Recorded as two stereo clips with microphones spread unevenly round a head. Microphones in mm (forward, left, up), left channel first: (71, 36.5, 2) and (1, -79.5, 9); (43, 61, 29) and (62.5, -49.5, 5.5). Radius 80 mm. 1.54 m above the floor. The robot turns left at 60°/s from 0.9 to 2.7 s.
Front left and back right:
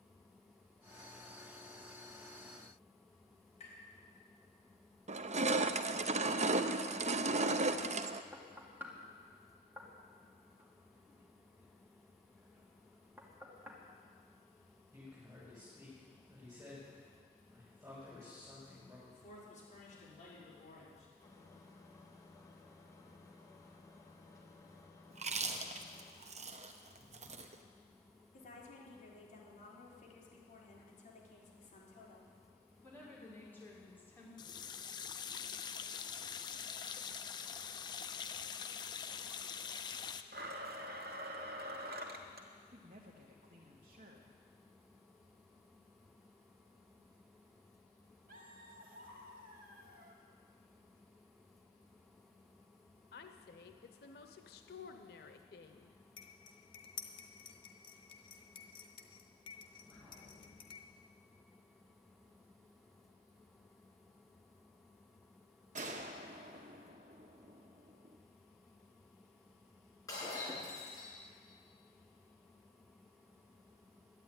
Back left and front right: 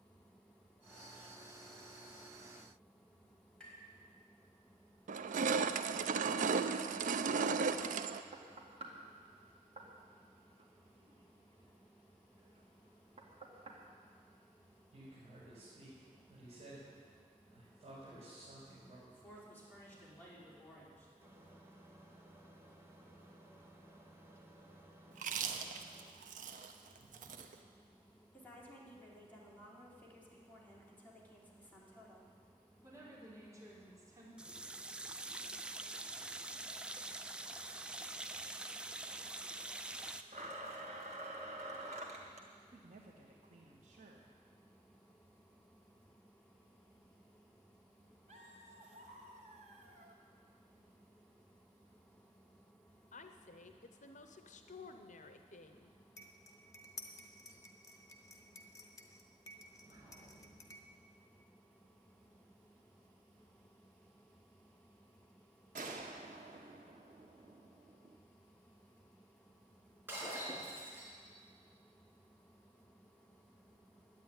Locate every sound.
3.6 s tapping: 20° left, 4.5 m
5.1 s crushing: 80° right, 0.6 m
8.3 s knocking: 45° right, 2.5 m
14.9 s a man speaking: 50° right, 5.5 m
19.1 s a man speaking: 25° left, 5.5 m
21.2 s a microwave: 10° right, 2 m
25.1 s chewing: 85° right, 0.9 m
28.3 s a woman speaking: 25° left, 3.5 m
32.8 s a woman speaking: 15° right, 5.5 m
34.4 s a running tap: 10° left, 0.6 m
40.3 s a blender: 135° right, 1.1 m
42.7 s a woman speaking: 85° right, 1.5 m
48.3 s laughter: 100° right, 1.7 m
53.1 s a woman speaking: 85° left, 0.7 m
56.2 s cutlery clinking: 100° left, 0.8 m
59.9 s an explosion: 20° right, 6 m
65.8 s a gunshot: 115° right, 1.1 m
70.1 s breaking glass: 5° right, 5.5 m